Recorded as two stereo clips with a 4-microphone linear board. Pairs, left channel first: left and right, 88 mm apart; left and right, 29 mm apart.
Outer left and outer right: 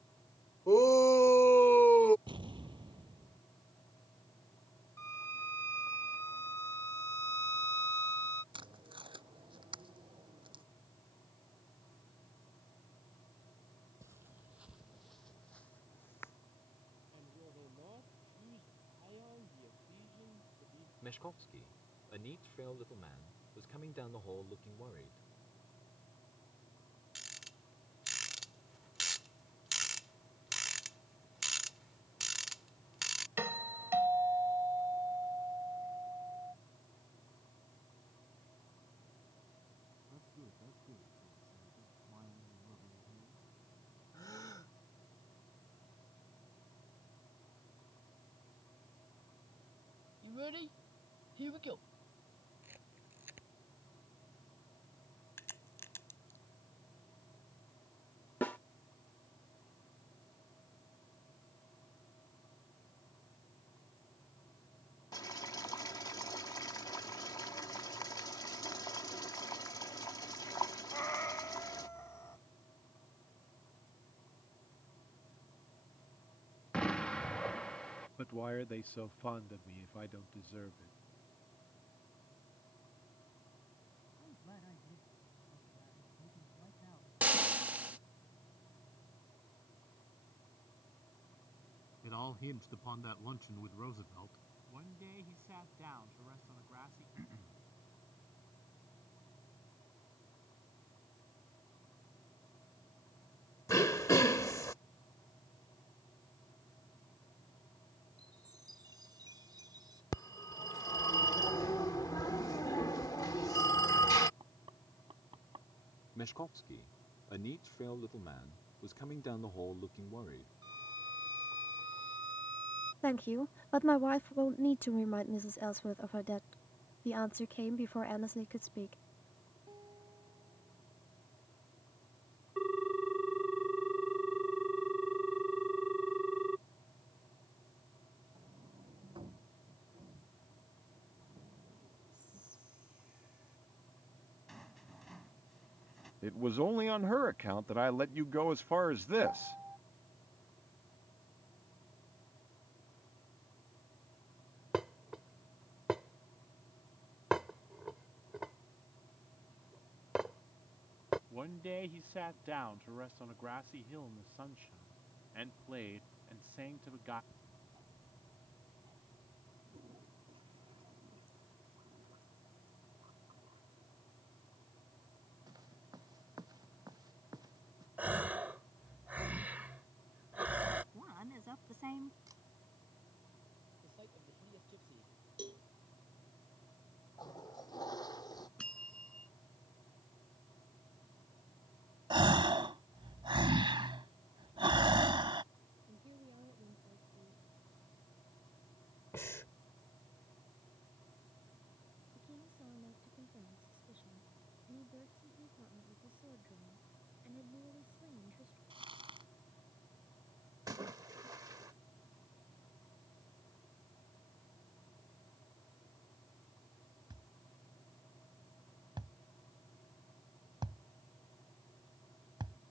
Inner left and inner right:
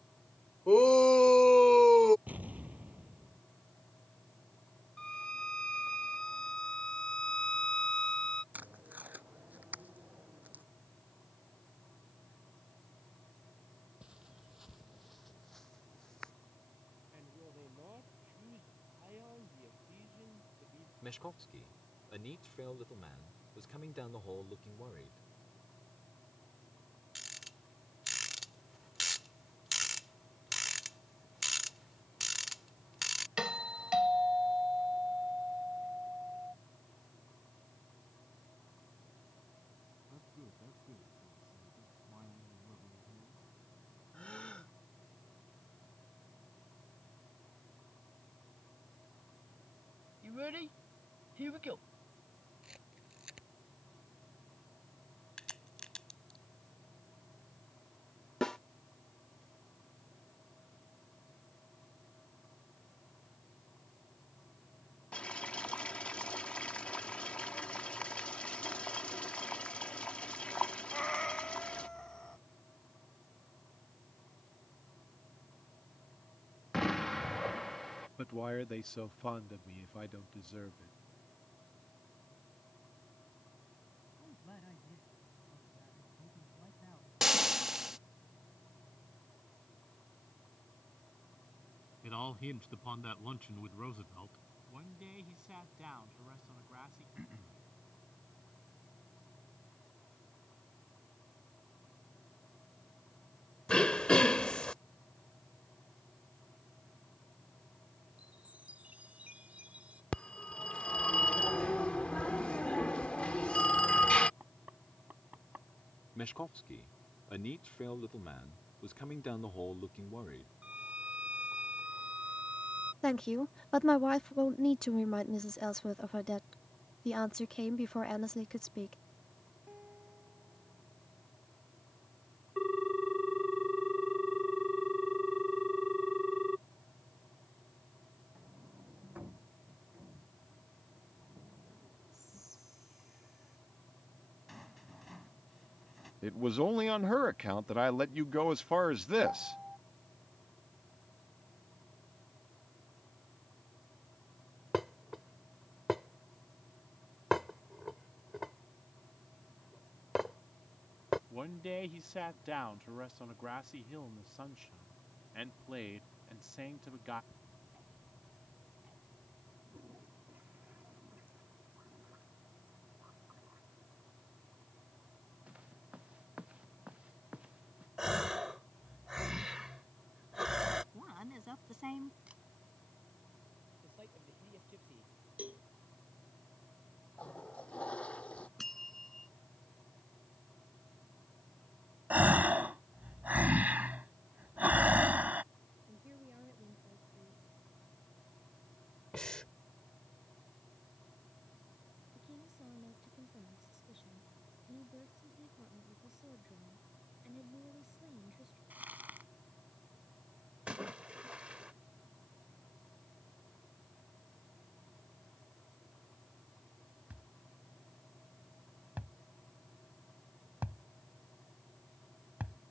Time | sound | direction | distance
0.7 | a shout | 40° left (ahead or behind) | ?
2.3 | an explosion | 65° right (ahead or behind) | ?
5.0 | a violin | 30° left (ahead or behind) | ?
8.5 | tape being pulled | 70° right (ahead or behind) | ?
14.0 | footsteps | 35° right (ahead or behind) | ?
17.1 | a man speaking | 85° right | ?
21.0 | a man speaking | 20° left (ahead or behind) | ?
27.1 | a rattle | 5° right (ahead or behind) | ?
33.4 | a doorbell | 25° right (ahead or behind) | ?
40.1 | a man speaking | 35° right (ahead or behind) | ?
44.1 | a gasp | 45° left (ahead or behind) | ?
50.2 | a child speaking | 75° right (ahead or behind) | ?
52.6 | a camera shutter | 25° right (ahead or behind) | ?
55.4 | a crack | 30° left (ahead or behind) | ?
58.4 | a snare drum | 20° left (ahead or behind) | ?
65.1 | boiling | 45° left (ahead or behind) | ?
70.9 | a cat meowing | 30° left (ahead or behind) | ?
76.7 | an explosion | 10° left (ahead or behind) | ?
78.2 | a man speaking | 20° left (ahead or behind) | ?
84.2 | a man speaking | 35° left (ahead or behind) | ?
87.2 | frying | 15° right (ahead or behind) | ?
92.0 | a man speaking | 45° left (ahead or behind) | ?
94.7 | a man speaking | 25° right (ahead or behind) | ?
97.2 | throat clearing | 35° right (ahead or behind) | ?
103.7 | throat clearing | 35° left (ahead or behind) | ?
108.2 | a chime | 50° right (ahead or behind) | ?
110.1 | a phone ringing | 45° left (ahead or behind) | ?
114.4 | knocking | 80° right | ?
116.2 | a man speaking | 45° left (ahead or behind) | ?
120.6 | a violin | 55° right (ahead or behind) | ?
123.0 | a woman speaking | 20° left (ahead or behind) | ?
129.7 | a guitar | 55° right (ahead or behind) | ?
132.6 | a ringtone | centre (ahead or behind) | ?
138.3 | a sliding door | 70° right (ahead or behind) | ?
142.1 | whispering | 15° right (ahead or behind) | ?
144.5 | a rattle | 5° left (ahead or behind) | ?
146.2 | a man speaking | 25° right (ahead or behind) | ?
149.2 | a piano | 20° right (ahead or behind) | ?
154.7 | dishes clattering | 5° right (ahead or behind) | ?
161.3 | a man speaking | 20° right (ahead or behind) | ?
167.3 | ticking | 55° right (ahead or behind) | ?
169.7 | a toilet flushing | 85° right | ?
175.5 | footsteps | 45° right (ahead or behind) | ?
178.0 | a gasp | 20° right (ahead or behind) | ?
180.9 | a woman speaking | 25° right (ahead or behind) | ?
182.3 | a camera shutter | 40° right (ahead or behind) | ?
183.8 | a man speaking | 65° right (ahead or behind) | ?
185.4 | a cowbell | 60° right (ahead or behind) | ?
187.2 | a toilet flushing | 50° left (ahead or behind) | ?
188.6 | a bell | 10° left (ahead or behind) | ?
192.1 | a gasp | 70° right (ahead or behind) | ?
195.9 | a woman speaking | 75° right (ahead or behind) | ?
199.1 | breathing | 30° left (ahead or behind) | ?
202.2 | a woman speaking | 15° right (ahead or behind) | ?
208.7 | crumpling | 80° right | ?
210.7 | a splash | 45° right (ahead or behind) | ?
217.1 | a thud | 65° right (ahead or behind) | ?